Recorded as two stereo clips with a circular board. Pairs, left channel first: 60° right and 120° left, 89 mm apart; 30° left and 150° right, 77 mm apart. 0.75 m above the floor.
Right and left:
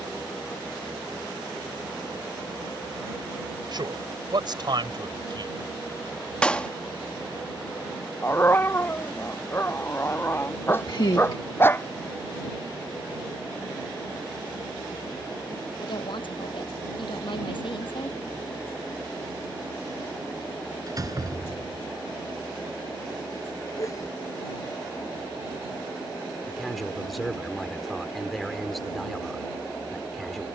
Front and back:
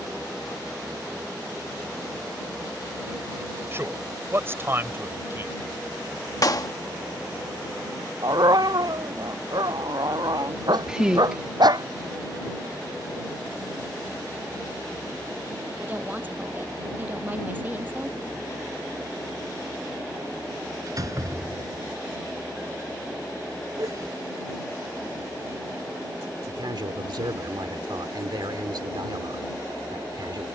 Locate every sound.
3.7 s a man speaking: 150° left
6.4 s a clap: 15° left
8.2 s a dog barking: 125° right
10.9 s a woman speaking: 75° right
15.8 s a woman speaking: 85° right
20.9 s a door slam: 165° left
23.8 s a sneeze: 115° right
26.5 s a man speaking: 150° right